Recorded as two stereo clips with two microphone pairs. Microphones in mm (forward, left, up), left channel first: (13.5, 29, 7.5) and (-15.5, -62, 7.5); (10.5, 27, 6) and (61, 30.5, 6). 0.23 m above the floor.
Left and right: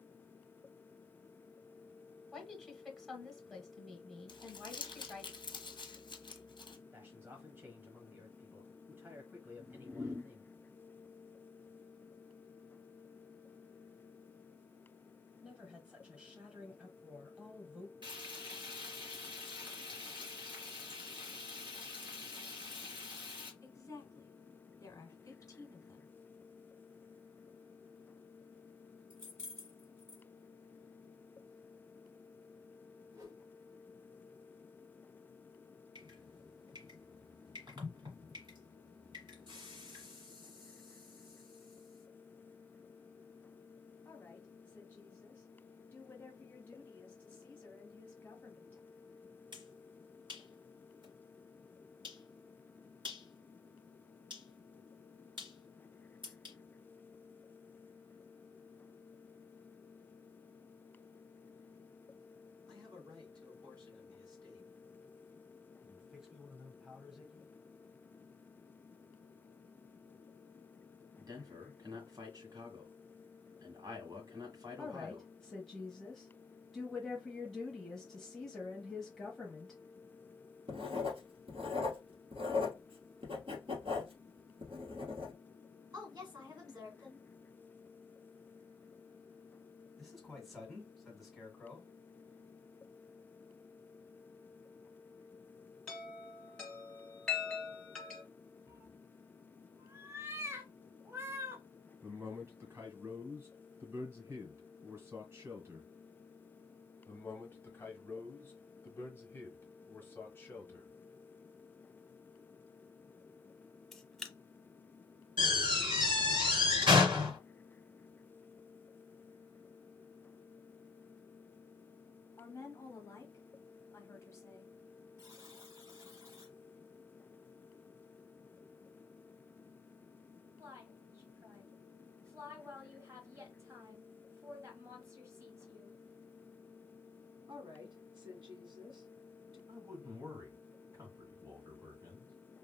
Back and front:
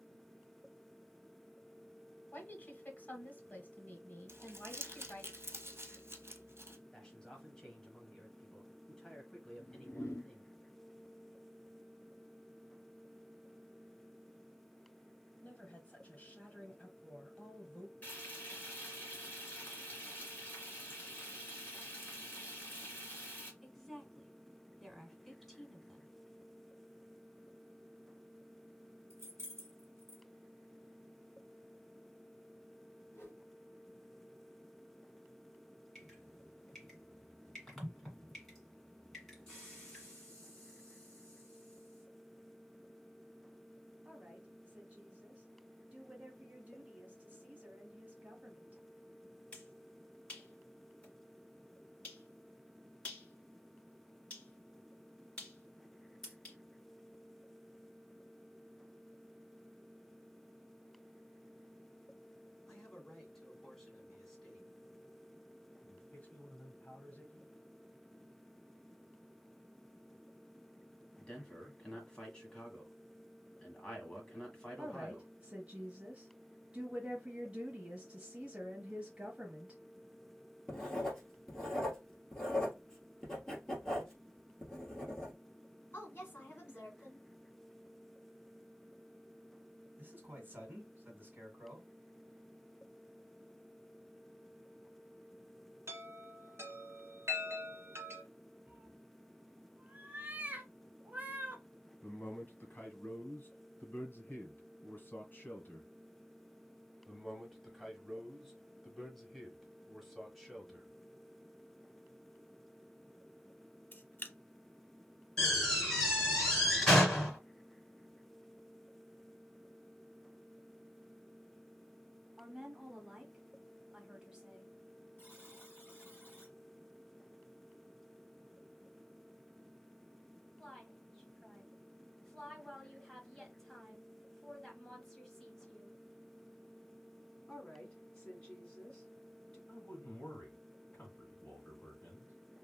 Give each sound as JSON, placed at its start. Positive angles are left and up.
{"t": 2.3, "sound": "a woman speaking", "azimuth_deg": 165, "distance_m": 1.1}
{"t": 4.3, "sound": "crumpling", "azimuth_deg": 35, "distance_m": 1.1}
{"t": 6.9, "sound": "a man speaking", "azimuth_deg": -115, "distance_m": 0.9}
{"t": 9.6, "sound": "a whoosh", "azimuth_deg": -165, "distance_m": 0.6}
{"t": 15.4, "sound": "a woman speaking", "azimuth_deg": -170, "distance_m": 1.4}
{"t": 18.0, "sound": "frying", "azimuth_deg": -125, "distance_m": 2.0}
{"t": 23.6, "sound": "a woman speaking", "azimuth_deg": 90, "distance_m": 1.5}
{"t": 29.1, "sound": "keys jangling", "azimuth_deg": -10, "distance_m": 1.7}
{"t": 33.1, "sound": "a whoosh", "azimuth_deg": -150, "distance_m": 2.0}
{"t": 36.0, "sound": "dripping", "azimuth_deg": -95, "distance_m": 1.8}
{"t": 39.5, "sound": "a hiss", "azimuth_deg": -105, "distance_m": 2.0}
{"t": 44.0, "sound": "a woman speaking", "azimuth_deg": 15, "distance_m": 1.8}
{"t": 49.5, "sound": "a finger snap", "azimuth_deg": -115, "distance_m": 1.9}
{"t": 56.2, "sound": "scissors", "azimuth_deg": -95, "distance_m": 2.0}
{"t": 62.7, "sound": "a man speaking", "azimuth_deg": -95, "distance_m": 2.0}
{"t": 65.8, "sound": "a man speaking", "azimuth_deg": 170, "distance_m": 1.2}
{"t": 71.2, "sound": "a man speaking", "azimuth_deg": -110, "distance_m": 1.4}
{"t": 74.8, "sound": "a woman speaking", "azimuth_deg": -10, "distance_m": 1.0}
{"t": 80.7, "sound": "writing", "azimuth_deg": -100, "distance_m": 1.7}
{"t": 85.9, "sound": "a woman speaking", "azimuth_deg": -150, "distance_m": 2.5}
{"t": 90.0, "sound": "a man speaking", "azimuth_deg": -15, "distance_m": 1.9}
{"t": 95.9, "sound": "a chime", "azimuth_deg": -10, "distance_m": 1.7}
{"t": 98.7, "sound": "a cat meowing", "azimuth_deg": -50, "distance_m": 0.9}
{"t": 102.0, "sound": "a man speaking", "azimuth_deg": -155, "distance_m": 1.3}
{"t": 107.1, "sound": "a man speaking", "azimuth_deg": 95, "distance_m": 1.3}
{"t": 113.9, "sound": "a camera shutter", "azimuth_deg": 160, "distance_m": 0.7}
{"t": 115.4, "sound": "a door slam", "azimuth_deg": -100, "distance_m": 2.5}
{"t": 122.4, "sound": "a woman speaking", "azimuth_deg": 60, "distance_m": 1.3}
{"t": 125.2, "sound": "a buzzer", "azimuth_deg": -145, "distance_m": 2.0}
{"t": 130.6, "sound": "a woman speaking", "azimuth_deg": -100, "distance_m": 1.3}
{"t": 137.5, "sound": "a woman speaking", "azimuth_deg": -105, "distance_m": 2.0}
{"t": 139.7, "sound": "a man speaking", "azimuth_deg": -145, "distance_m": 2.0}